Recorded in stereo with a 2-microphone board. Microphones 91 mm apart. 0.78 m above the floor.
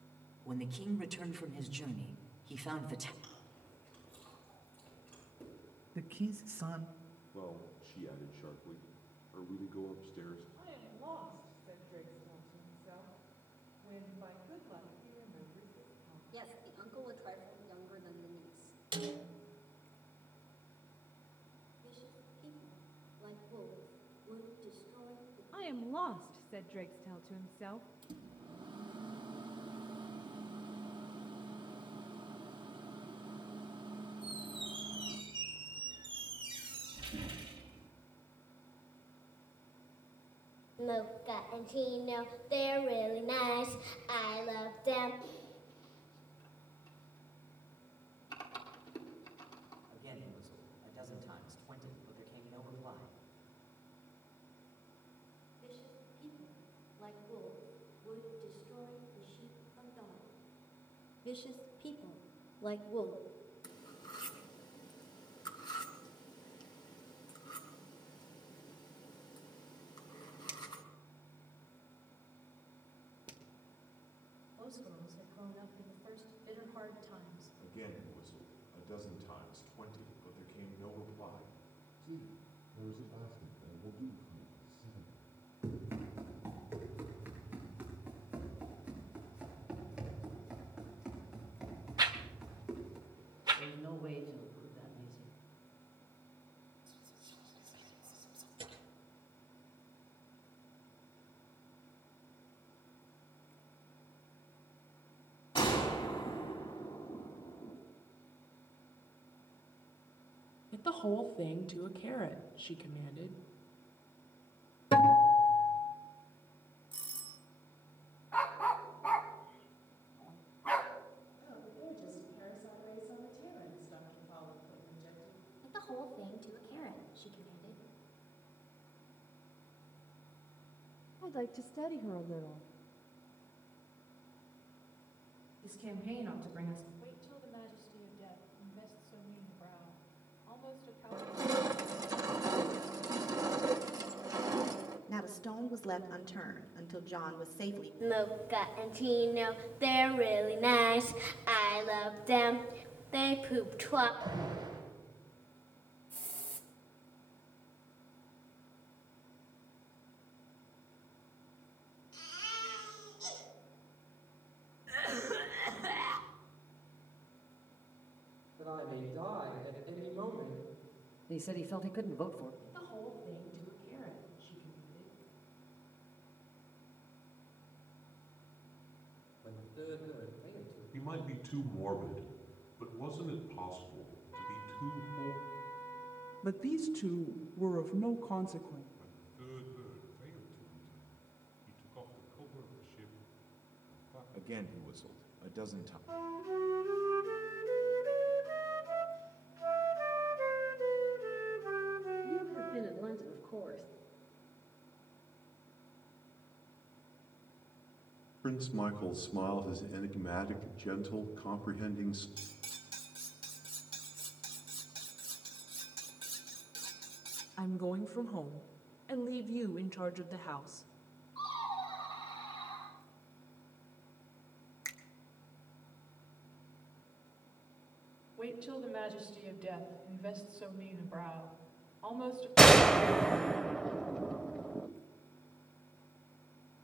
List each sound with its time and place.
0.5 s a man speaking: centre (ahead or behind), 1.9 m
3.2 s chewing: 20° left (ahead or behind), 10 m
6.0 s a man speaking: 25° right (ahead or behind), 0.9 m
7.3 s a man speaking: 60° left (ahead or behind), 1.1 m
10.6 s a woman speaking: 50° right (ahead or behind), 3.5 m
16.3 s a woman speaking: 60° right (ahead or behind), 4.5 m
18.9 s a snare drum: 75° right (ahead or behind), 5 m
21.8 s a woman speaking: 70° right (ahead or behind), 4.5 m
25.5 s a woman speaking: 15° left (ahead or behind), 0.5 m
28.0 s a microwave: 60° right (ahead or behind), 1.0 m
34.2 s a squeak: 90° right, 3 m
40.8 s singing: 60° left (ahead or behind), 1.8 m
45.2 s typing on a keyboard: 55° left (ahead or behind), 3 m
49.9 s a man speaking: 50° right (ahead or behind), 4 m
55.6 s a woman speaking: 10° left (ahead or behind), 6 m
61.2 s a woman speaking: 70° left (ahead or behind), 1.7 m
63.6 s cutlery clinking: 55° left (ahead or behind), 1.5 m
70.5 s a finger snap: 60° right (ahead or behind), 1.4 m
74.6 s a woman speaking: 50° right (ahead or behind), 3.5 m
77.6 s a man speaking: 60° left (ahead or behind), 8 m
82.0 s a man speaking: 80° right, 5 m
85.6 s running footsteps: 30° right (ahead or behind), 5 m; by 93.0 s 5° right (ahead or behind), 9.5 m
92.0 s a whoosh: 50° right (ahead or behind), 1.1 m
93.6 s a man speaking: 10° right (ahead or behind), 9 m
96.9 s whispering: 70° right (ahead or behind), 4.5 m
98.6 s tearing paper: 80° right, 4 m
105.5 s a gunshot: 85° left, 4 m
110.7 s a woman speaking: 65° left (ahead or behind), 1.4 m
114.9 s a guitar: 70° left (ahead or behind), 1.2 m
116.9 s a doorbell: 65° right (ahead or behind), 2 m
118.3 s a dog barking: 20° left (ahead or behind), 1.3 m
121.4 s a woman speaking: 60° left (ahead or behind), 9.5 m
125.6 s a woman speaking: 65° left (ahead or behind), 4 m
131.2 s a woman speaking: 45° left (ahead or behind), 0.5 m
135.6 s a woman speaking: 15° right (ahead or behind), 9.5 m
137.0 s a woman speaking: 60° left (ahead or behind), 4.5 m
141.1 s crushing: 45° right (ahead or behind), 1.2 m
145.1 s a woman speaking: 45° left (ahead or behind), 1.4 m
148.0 s singing: 25° right (ahead or behind), 1.2 m
154.2 s an alarm: 50° right (ahead or behind), 9 m
156.1 s a hiss: 20° left (ahead or behind), 1.5 m
162.1 s a baby crying: 60° left (ahead or behind), 7 m
164.9 s a cough: 30° right (ahead or behind), 1.4 m
168.6 s a woman speaking: 65° right (ahead or behind), 6.5 m
171.3 s a man speaking: 30° left (ahead or behind), 1.1 m
172.6 s a woman speaking: 35° left (ahead or behind), 9 m
179.4 s a man speaking: 75° left (ahead or behind), 4.5 m
180.9 s a man speaking: 35° left (ahead or behind), 7 m
184.3 s a trumpet: 45° left (ahead or behind), 6 m
186.4 s a woman speaking: 30° left (ahead or behind), 0.9 m
189.0 s a man speaking: 5° right (ahead or behind), 3 m
194.3 s a man speaking: 50° right (ahead or behind), 1.0 m
196.1 s a flute: 35° right (ahead or behind), 0.9 m
202.2 s a woman speaking: 5° right (ahead or behind), 1.7 m
208.4 s a man speaking: 65° left (ahead or behind), 1.5 m
212.4 s cutlery clinking: 80° right, 1.6 m
217.6 s a woman speaking: 35° left (ahead or behind), 0.8 m
221.3 s laughter: 80° left, 6.5 m
224.8 s a finger snap: 40° left (ahead or behind), 0.9 m
228.4 s a woman speaking: 10° right (ahead or behind), 3 m
232.6 s a gunshot: 5° left (ahead or behind), 0.7 m